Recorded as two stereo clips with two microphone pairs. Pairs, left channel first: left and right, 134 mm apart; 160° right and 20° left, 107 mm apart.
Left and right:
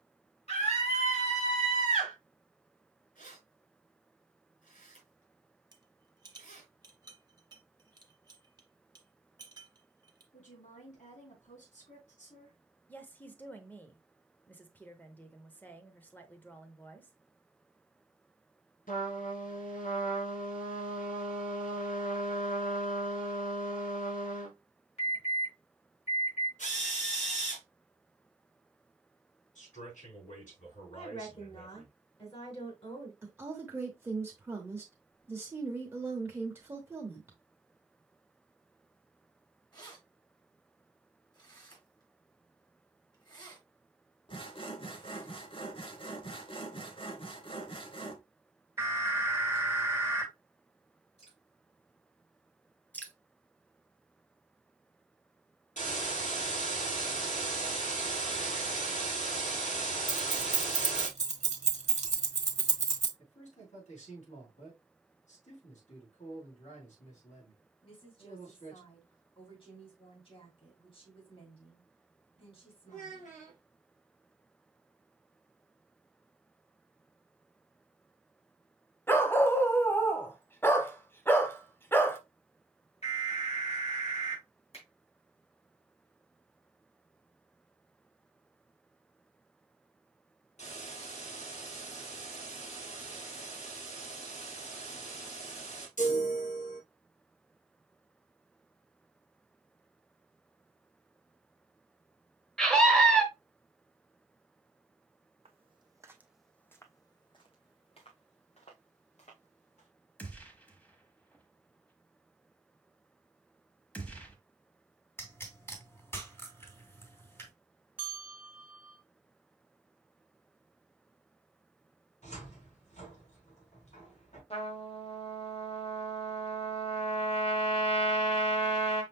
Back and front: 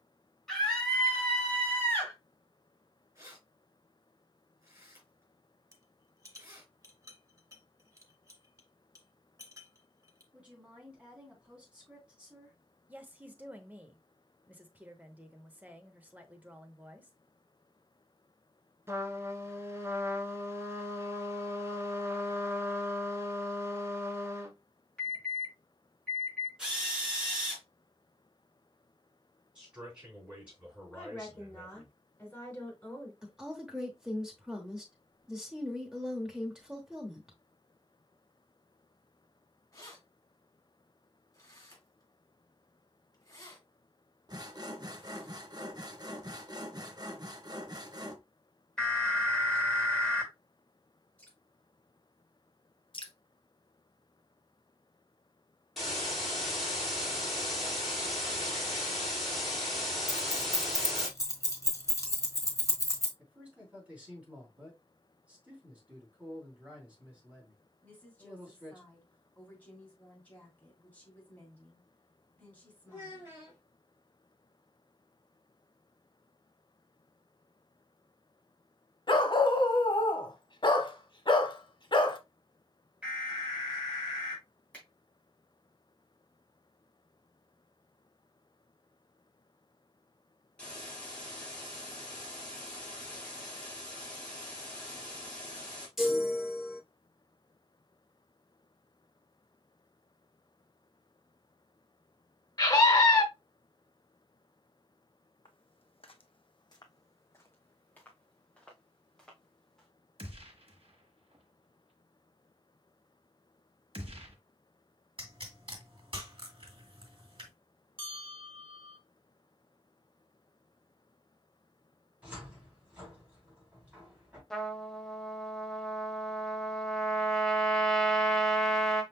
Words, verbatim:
Would you mind adding a postscript, sir? Yes, he's doing me, Missus Peter Van Degen was saying in her slightly drawling voice. Stretching away to the horizon. I reckon not, as I don't own. Of all the great things promised, the scenery alone came to fulfillment. They seemed small, but stiffness due to cold and dryness misled me. Missus Joseph sighed over Jimmy's worn jacket, which she was mending. Then she smiled. Mama. Uh...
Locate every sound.
0.5 s a scream: 120° left, 2.5 m; by 2.1 s 130° left, 4.5 m
3.1 s keys jangling: 80° left, 3.5 m
5.7 s a rattle: 35° right, 1.0 m
10.3 s a woman speaking: 100° left, 3.5 m
12.9 s a woman speaking: 50° left, 0.8 m
18.9 s a trumpet: 85° left, 1.0 m
25.0 s an alarm: 120° left, 4 m
26.6 s a drill: 105° left, 3.5 m
29.6 s a man speaking: 105° left, 4.5 m
30.9 s a woman speaking: 130° left, 3.5 m
33.2 s a woman speaking: 50° right, 0.9 m
39.7 s keys jangling: 145° left, 2 m
44.3 s sawing: 55° left, 0.9 m
48.8 s an alarm: 90° right, 1.7 m
51.2 s dripping: 125° left, 4 m
52.9 s dripping: 165° left, 1.0 m
55.8 s a hiss: 115° left, 4 m
60.1 s keys jangling: 105° right, 1.2 m
63.2 s a man speaking: 100° left, 3.5 m
67.8 s a woman speaking: 130° left, 2.5 m
72.9 s a child speaking: 95° left, 3.5 m
79.1 s a dog barking: 160° left, 0.7 m
83.0 s an alarm: 100° left, 2.5 m
84.7 s a finger snap: 125° left, 3 m
90.6 s a hiss: 120° left, 3.5 m
96.0 s a chime: 110° left, 1.9 m
102.6 s a scream: 170° left, 1.2 m
105.5 s footsteps: 125° right, 0.8 m; by 109.9 s 115° left, 2.5 m
110.2 s a gunshot: 10° left, 1.2 m
115.2 s a pop: 20° left, 1.9 m
118.0 s a bell: 10° right, 1.4 m
122.2 s a cupboard door: 100° left, 3.5 m
124.5 s a trumpet: 115° left, 1.0 m